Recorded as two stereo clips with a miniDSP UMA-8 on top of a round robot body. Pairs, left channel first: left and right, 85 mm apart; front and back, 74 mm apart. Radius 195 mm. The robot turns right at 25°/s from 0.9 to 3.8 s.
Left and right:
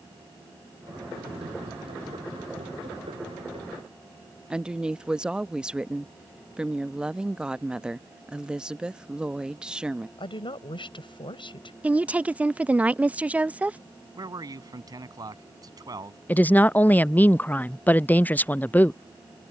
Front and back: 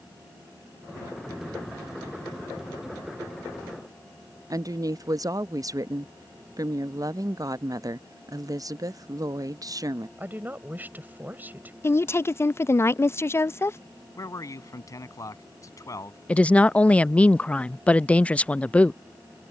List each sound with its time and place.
4.5 s a woman speaking: 165° right
10.2 s a woman speaking: 115° left
11.8 s a woman speaking: 25° right
14.2 s a man speaking: 45° right
16.3 s a woman speaking: 50° left